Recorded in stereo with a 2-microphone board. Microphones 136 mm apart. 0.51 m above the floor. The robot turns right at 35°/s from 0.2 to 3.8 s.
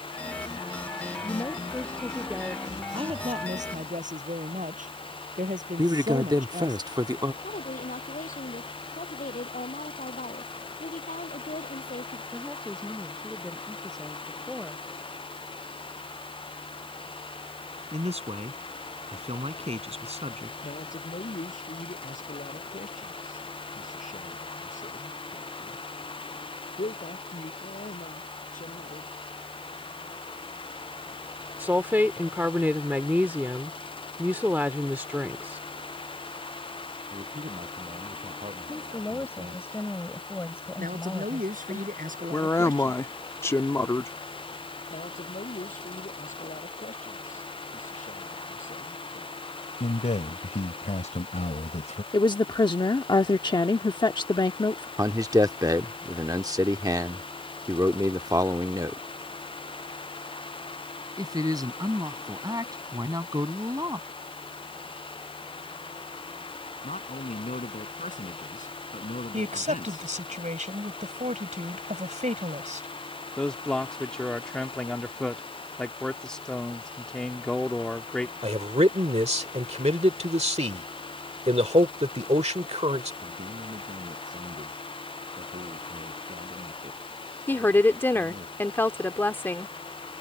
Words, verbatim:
The night first took a garret. I have not missed my dresses very much. There has been we so regard them first for the op probably inoculation with cultivated or modified virus will be found a good and safe. Perhaps those numbers should have been emphasized before. In this way, I fill my cages with subject. Now it's of no use for you to ask a lot of questions, Mister Sheridan said. We'll talk to you all now, Sheridan. Sulfate and carbonate of magnesium, mucilaginous drinks. Since the lower surface generally affords to now it's of no use for you to ask a lot Where of questions. Where am I? Jin muttered. Now it's of no use for you to ask a lot of questions. In bed, he passed an hour that... It was the prisoner, Arthur Channing, who fetched the banknote. On his deathbed, with an unsteady hand, he wrote me the following note. If it is an unlawful act, why not go to the law? Not only notable personages, but notable He accepted events. the situation with the fortitude of a fatalist. Those blocks which you are trampling underfoot, like worthless stones, contain gold ore, great... I have written this and committed it to the sea, in the hope that the ocean currents... He heard it at dinner, and felt it a blessing.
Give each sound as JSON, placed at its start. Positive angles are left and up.
{"t": 1.2, "sound": "a woman speaking", "azimuth_deg": 150}
{"t": 2.9, "sound": "a woman speaking", "azimuth_deg": -140}
{"t": 5.8, "sound": "a man speaking", "side_deg": -30}
{"t": 7.4, "sound": "a woman speaking", "side_deg": 80}
{"t": 12.3, "sound": "a woman speaking", "side_deg": 5}
{"t": 17.9, "sound": "a man speaking", "side_deg": -50}
{"t": 20.6, "sound": "a man speaking", "side_deg": 70}
{"t": 27.6, "sound": "a woman speaking", "side_deg": 85}
{"t": 31.6, "sound": "a woman speaking", "side_deg": -15}
{"t": 37.1, "sound": "a man speaking", "side_deg": -70}
{"t": 38.7, "sound": "a woman speaking", "side_deg": 15}
{"t": 40.8, "sound": "a man speaking", "side_deg": -80}
{"t": 42.3, "sound": "a woman speaking", "side_deg": 20}
{"t": 44.9, "sound": "a man speaking", "side_deg": 70}
{"t": 49.8, "sound": "a man speaking", "side_deg": 60}
{"t": 52.1, "sound": "a woman speaking", "side_deg": 35}
{"t": 55.0, "sound": "a man speaking", "side_deg": -25}
{"t": 61.2, "sound": "a woman speaking", "side_deg": -30}
{"t": 66.8, "sound": "a man speaking", "side_deg": 70}
{"t": 69.3, "sound": "a woman speaking", "side_deg": -65}
{"t": 73.4, "sound": "a man speaking", "side_deg": 5}
{"t": 78.4, "sound": "a man speaking", "side_deg": -50}
{"t": 83.2, "sound": "a man speaking", "side_deg": -80}
{"t": 87.5, "sound": "a woman speaking", "side_deg": 15}